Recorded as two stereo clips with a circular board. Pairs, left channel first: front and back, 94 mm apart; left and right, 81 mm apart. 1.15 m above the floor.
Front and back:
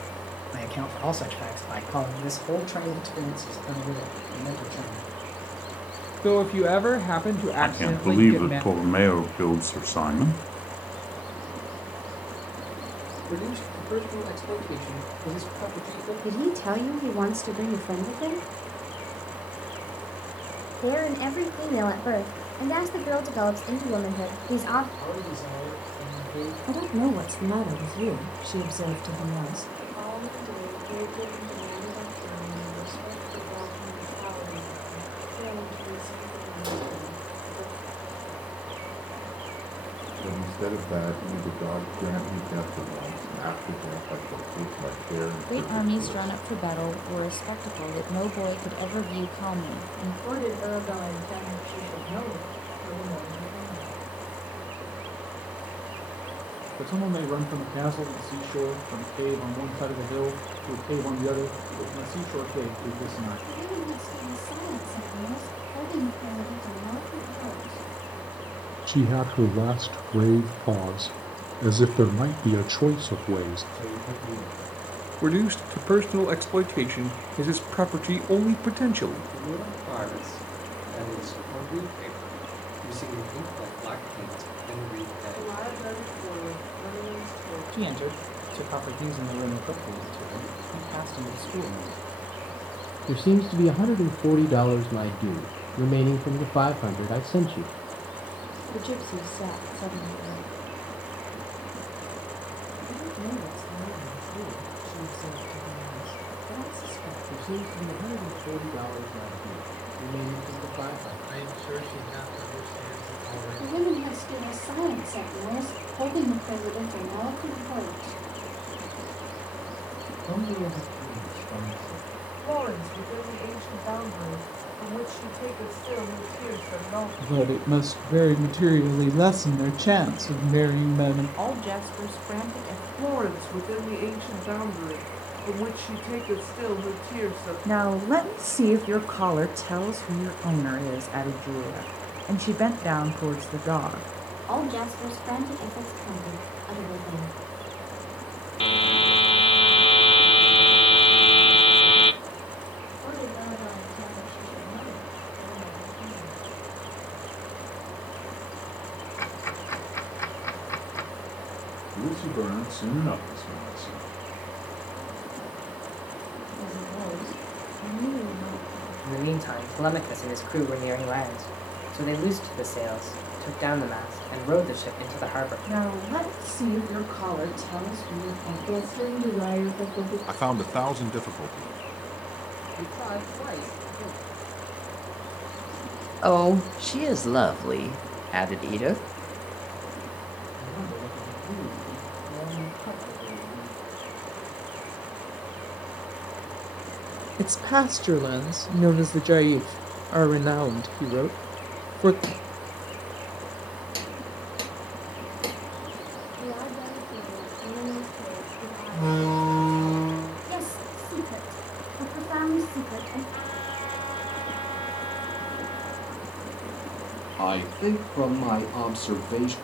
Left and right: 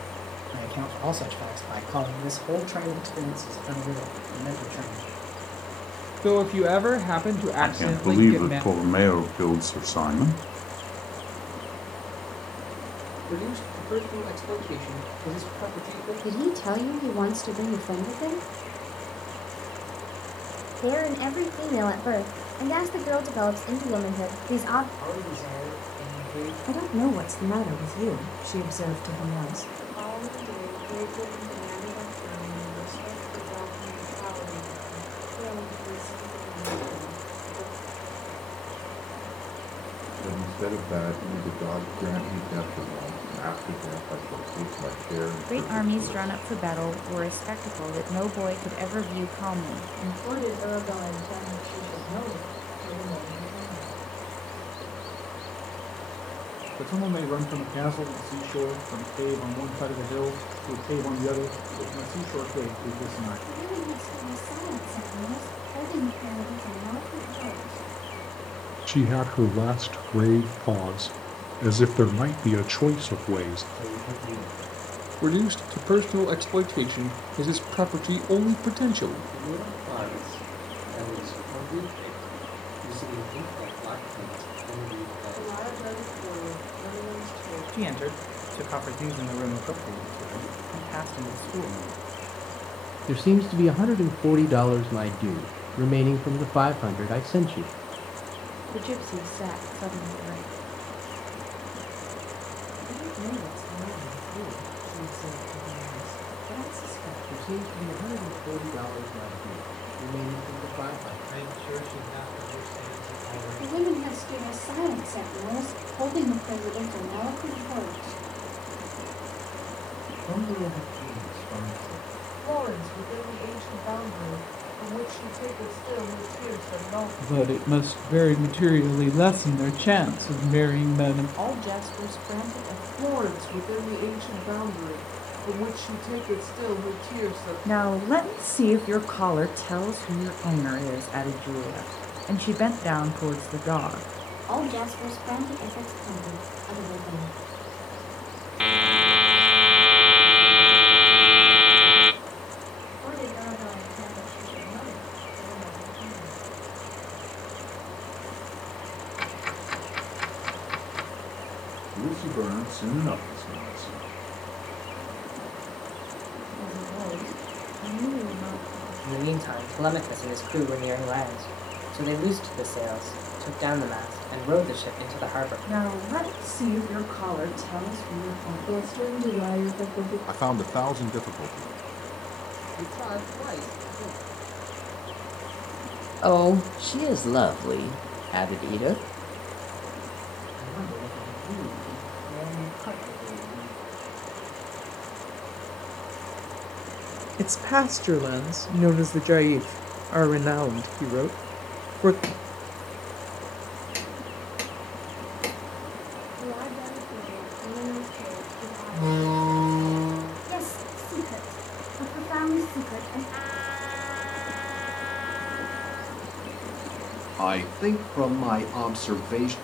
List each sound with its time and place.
0.5 s a man speaking: 95° right, 1.5 m; by 5.1 s 20° right, 2.5 m
6.2 s a woman speaking: 40° right, 0.6 m
7.6 s a man speaking: 60° left, 0.7 m
13.3 s a man speaking: 45° left, 3.5 m
16.2 s a woman speaking: 120° left, 1.3 m
20.8 s a woman speaking: 50° left, 1.1 m
25.0 s a woman speaking: 25° left, 4.5 m
26.7 s a woman speaking: 145° left, 1.2 m
29.8 s a woman speaking: 145° left, 2 m
36.6 s a gunshot: 150° left, 2 m
40.2 s a man speaking: 145° right, 1.2 m
45.5 s a woman speaking: 25° right, 0.6 m
50.2 s a woman speaking: 65° left, 4 m
56.8 s a man speaking: 135° left, 0.8 m
63.5 s a woman speaking: 45° left, 3 m
68.9 s a man speaking: 170° left, 0.7 m
73.7 s a man speaking: 40° left, 5 m
75.2 s a man speaking: 115° right, 0.6 m
79.3 s a man speaking: 90° right, 2.5 m
85.4 s a woman speaking: 65° left, 2.5 m
87.7 s a man speaking: 155° left, 0.9 m
93.1 s a man speaking: 5° left, 0.6 m
98.7 s a woman speaking: 20° right, 1.2 m
102.9 s a woman speaking: 30° left, 1.5 m
107.3 s a man speaking: 140° right, 1.4 m
111.3 s a man speaking: 90° left, 5 m
113.6 s a woman speaking: 135° right, 3 m
120.3 s a man speaking: 35° left, 2 m
122.4 s a woman speaking: 55° left, 4.5 m
127.2 s a woman speaking: 150° left, 0.8 m
131.4 s a woman speaking: 110° right, 1.1 m
133.0 s a woman speaking: 110° right, 2 m
137.7 s a woman speaking: 140° left, 0.8 m
144.5 s a woman speaking: 105° right, 3 m
148.6 s a buzzer: 10° right, 0.6 m
153.0 s a woman speaking: 15° left, 3.5 m
159.2 s ticking: 10° right, 0.6 m
161.9 s a man speaking: 45° right, 1.5 m
166.6 s a woman speaking: 25° right, 2.5 m
169.0 s a man speaking: 55° right, 1.5 m
175.7 s a woman speaking: 135° right, 2.5 m
178.7 s a woman speaking: 65° left, 3 m
180.3 s a man speaking: 90° left, 0.5 m
182.8 s a man speaking: 55° left, 1.2 m
186.2 s a woman speaking: 85° left, 0.8 m
190.6 s a man speaking: 5° left, 2.5 m
197.4 s a woman speaking: 140° right, 0.5 m
202.2 s chopping: 155° right, 2.0 m
206.4 s a woman speaking: 45° right, 1.7 m
208.9 s a door slam: 55° right, 2.5 m
210.5 s a woman speaking: 140° left, 1.9 m
213.3 s a trumpet: 10° left, 2.5 m
217.4 s a man speaking: 10° left, 1.5 m